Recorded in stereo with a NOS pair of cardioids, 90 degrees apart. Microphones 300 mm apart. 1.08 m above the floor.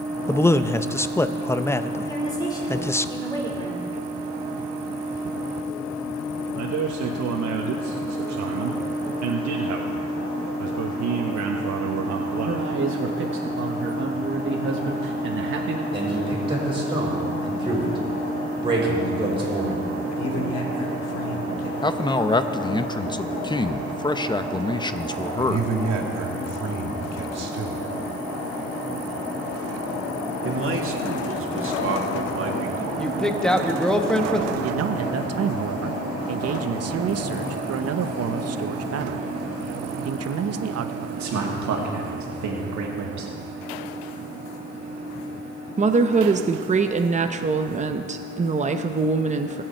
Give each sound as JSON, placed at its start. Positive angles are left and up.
{"t": 0.3, "sound": "a man speaking", "azimuth_deg": 10, "distance_m": 0.6}
{"t": 2.1, "sound": "a woman speaking", "azimuth_deg": 15, "distance_m": 4.5}
{"t": 6.5, "sound": "a man speaking", "azimuth_deg": -70, "distance_m": 1.2}
{"t": 12.5, "sound": "a man speaking", "azimuth_deg": -45, "distance_m": 1.2}
{"t": 15.9, "sound": "a man speaking", "azimuth_deg": -15, "distance_m": 5.0}
{"t": 20.1, "sound": "a man speaking", "azimuth_deg": 55, "distance_m": 3.0}
{"t": 21.8, "sound": "a man speaking", "azimuth_deg": 15, "distance_m": 0.8}
{"t": 25.4, "sound": "a man speaking", "azimuth_deg": -60, "distance_m": 2.5}
{"t": 30.4, "sound": "a man speaking", "azimuth_deg": -45, "distance_m": 2.0}
{"t": 33.0, "sound": "a woman speaking", "azimuth_deg": 5, "distance_m": 1.2}
{"t": 34.6, "sound": "a man speaking", "azimuth_deg": -55, "distance_m": 1.0}
{"t": 41.2, "sound": "a man speaking", "azimuth_deg": -65, "distance_m": 1.9}
{"t": 45.8, "sound": "a woman speaking", "azimuth_deg": -25, "distance_m": 0.7}